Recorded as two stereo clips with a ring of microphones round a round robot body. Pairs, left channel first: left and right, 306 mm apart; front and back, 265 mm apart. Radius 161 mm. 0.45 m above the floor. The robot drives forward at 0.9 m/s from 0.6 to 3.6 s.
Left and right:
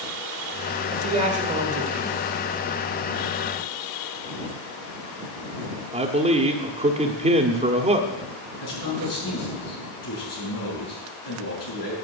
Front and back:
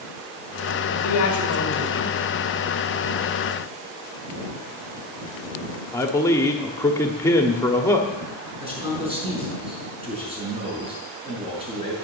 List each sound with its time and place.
0.9 s a man speaking: 20° right, 2.5 m; by 2.2 s 40° right, 1.7 m
5.9 s a man speaking: 60° right, 1.1 m
8.6 s a man speaking: 110° left, 5.5 m